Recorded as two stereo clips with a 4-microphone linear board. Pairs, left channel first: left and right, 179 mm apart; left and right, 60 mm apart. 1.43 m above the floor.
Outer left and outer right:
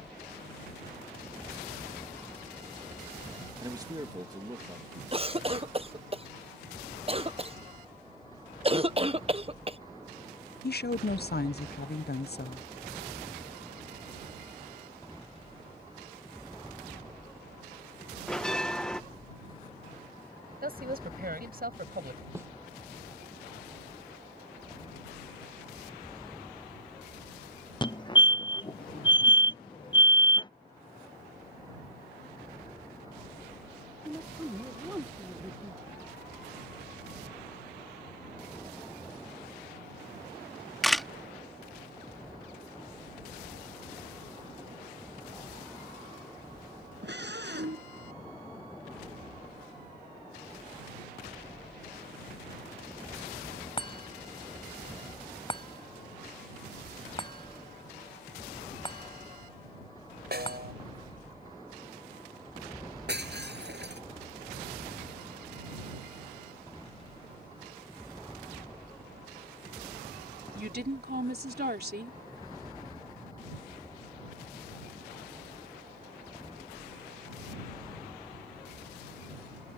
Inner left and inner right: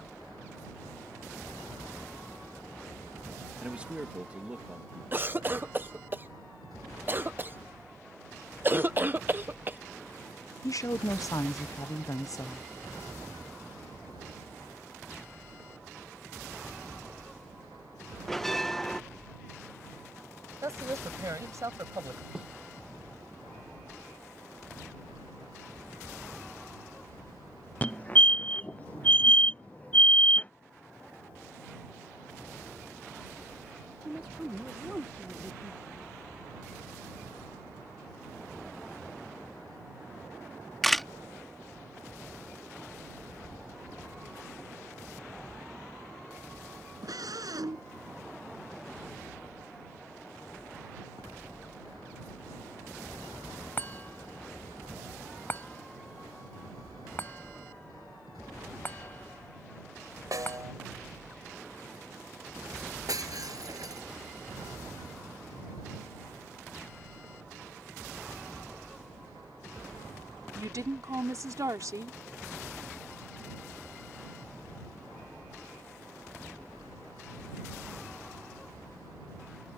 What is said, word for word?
And it was fearful to look on people. He showed no signs of having done so. Thus he was declaring himself Republican. You didn't call Missus Darcy?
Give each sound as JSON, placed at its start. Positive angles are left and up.
{"t": 3.6, "sound": "a man speaking", "side_deg": -20}
{"t": 5.1, "sound": "a cough", "side_deg": -35}
{"t": 10.6, "sound": "a woman speaking", "side_deg": 65}
{"t": 18.3, "sound": "a bell", "side_deg": 5}
{"t": 20.6, "sound": "a woman speaking", "side_deg": -55}
{"t": 22.4, "sound": "a snare drum", "side_deg": -15}
{"t": 27.8, "sound": "a fire alarm", "side_deg": 25}
{"t": 34.0, "sound": "a man speaking", "side_deg": -10}
{"t": 40.8, "sound": "a camera shutter", "side_deg": 0}
{"t": 47.0, "sound": "a scream", "side_deg": -75}
{"t": 53.8, "sound": "a chime", "side_deg": 30}
{"t": 60.3, "sound": "a snare drum", "side_deg": -65}
{"t": 63.1, "sound": "breaking glass", "side_deg": -70}
{"t": 70.5, "sound": "a woman speaking", "side_deg": -65}